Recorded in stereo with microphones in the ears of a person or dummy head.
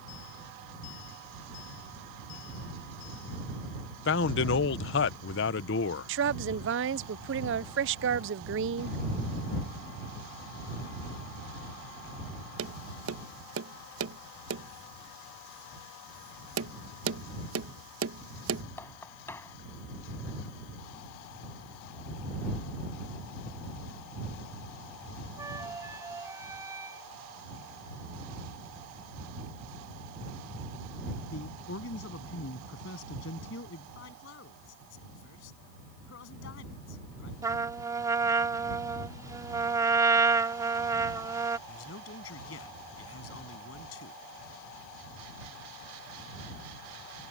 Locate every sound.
4.0 s a man speaking: 60° left (ahead or behind)
6.1 s a woman speaking: 60° right (ahead or behind)
12.6 s tapping: 85° right
18.8 s knocking: 15° left (ahead or behind)
25.4 s a flute: 15° right (ahead or behind)
31.3 s a man speaking: 75° left (ahead or behind)
34.0 s a man speaking: 70° left (ahead or behind)
37.4 s a trumpet: 20° right (ahead or behind)
41.7 s a man speaking: 85° left